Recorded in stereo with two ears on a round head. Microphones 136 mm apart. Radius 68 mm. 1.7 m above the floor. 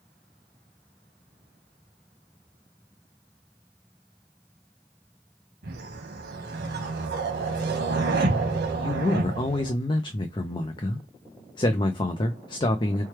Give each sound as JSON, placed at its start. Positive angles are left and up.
{"t": 5.6, "sound": "a whoosh", "side_deg": -75, "distance_m": 1.5}
{"t": 8.8, "sound": "a man speaking", "side_deg": 30, "distance_m": 0.5}